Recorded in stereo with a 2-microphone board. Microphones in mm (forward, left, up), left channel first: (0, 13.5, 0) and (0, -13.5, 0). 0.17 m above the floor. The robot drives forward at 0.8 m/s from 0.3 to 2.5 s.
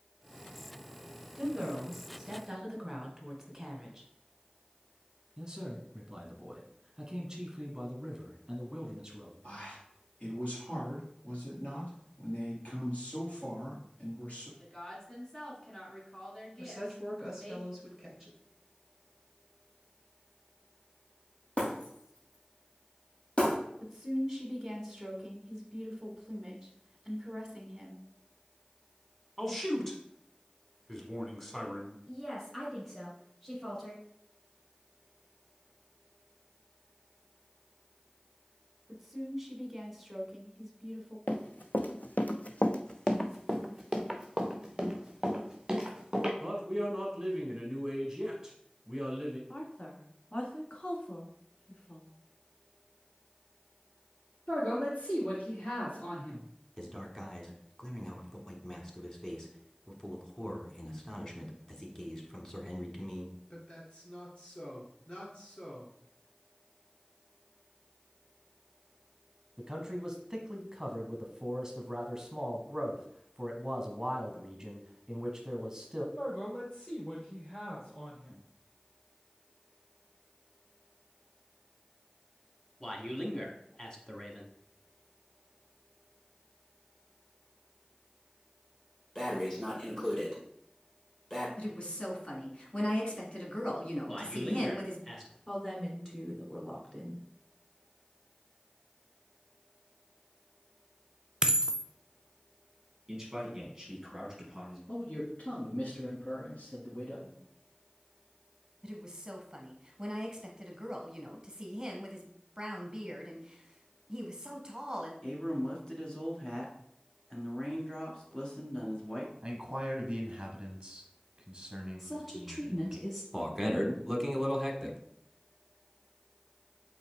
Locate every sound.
1.4 s a woman speaking: 10° right (ahead or behind), 1.6 m
5.4 s a man speaking: 20° right (ahead or behind), 1.4 m
9.4 s a man speaking: 55° left (ahead or behind), 3 m
14.6 s a woman speaking: 20° left (ahead or behind), 1.6 m
16.6 s a woman speaking: 5° left (ahead or behind), 3.5 m
21.6 s breaking glass: 40° left (ahead or behind), 3 m
23.8 s a woman speaking: 5° left (ahead or behind), 1.2 m
29.4 s a man speaking: 10° left (ahead or behind), 1.2 m
32.1 s a woman speaking: 10° left (ahead or behind), 2 m
38.9 s a woman speaking: 5° right (ahead or behind), 1.2 m
41.3 s running footsteps: 65° left (ahead or behind), 1.0 m; by 46.3 s 15° right (ahead or behind), 2.5 m
46.4 s a man speaking: 10° right (ahead or behind), 1.1 m
49.5 s a woman speaking: 45° left (ahead or behind), 1.4 m
54.5 s a man speaking: 55° left (ahead or behind), 3.5 m
56.8 s a man speaking: 20° left (ahead or behind), 1.3 m
63.5 s a man speaking: 35° left (ahead or behind), 2.5 m
69.6 s a man speaking: 20° right (ahead or behind), 1.2 m
76.2 s a man speaking: 30° left (ahead or behind), 3 m
82.8 s a man speaking: 25° left (ahead or behind), 1.2 m
89.2 s breathing: 20° left (ahead or behind), 2 m
91.6 s a woman speaking: 40° left (ahead or behind), 1.8 m
94.1 s a man speaking: 15° left (ahead or behind), 2.5 m
95.5 s a woman speaking: 25° left (ahead or behind), 1.9 m
101.4 s a dropped coin: 20° right (ahead or behind), 0.5 m
103.1 s a man speaking: 10° right (ahead or behind), 3 m
104.9 s a man speaking: 55° left (ahead or behind), 2 m
108.8 s a woman speaking: 20° right (ahead or behind), 1.0 m
115.2 s a man speaking: 30° left (ahead or behind), 1.8 m
119.4 s a man speaking: 20° right (ahead or behind), 1.0 m
122.0 s a woman speaking: 5° left (ahead or behind), 2.5 m
123.3 s a man speaking: 5° left (ahead or behind), 1.0 m